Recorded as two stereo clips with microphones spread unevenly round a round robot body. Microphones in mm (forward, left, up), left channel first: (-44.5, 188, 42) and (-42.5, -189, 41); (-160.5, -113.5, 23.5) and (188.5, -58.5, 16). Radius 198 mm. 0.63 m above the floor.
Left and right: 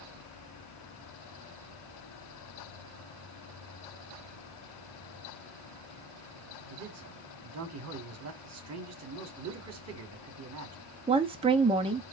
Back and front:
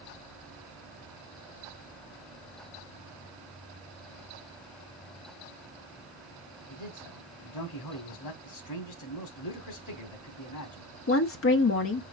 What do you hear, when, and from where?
6.7 s a man speaking: 140° right, 2.0 m
11.1 s a woman speaking: 155° right, 0.8 m